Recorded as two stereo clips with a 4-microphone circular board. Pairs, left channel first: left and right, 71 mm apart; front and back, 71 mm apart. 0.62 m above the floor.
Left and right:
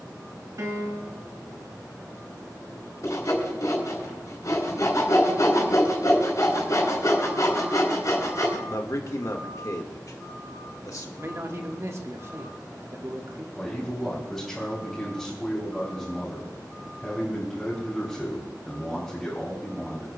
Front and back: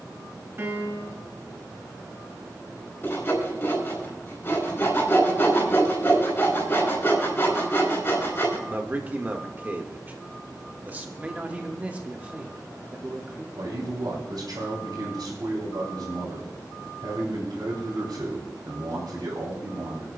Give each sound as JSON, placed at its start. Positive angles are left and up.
{"t": 0.6, "sound": "a piano", "azimuth_deg": -125, "distance_m": 1.8}
{"t": 3.0, "sound": "sawing", "azimuth_deg": 55, "distance_m": 4.5}
{"t": 8.7, "sound": "a man speaking", "azimuth_deg": 120, "distance_m": 1.5}
{"t": 11.2, "sound": "a man speaking", "azimuth_deg": -120, "distance_m": 1.3}
{"t": 13.6, "sound": "a man speaking", "azimuth_deg": 180, "distance_m": 3.5}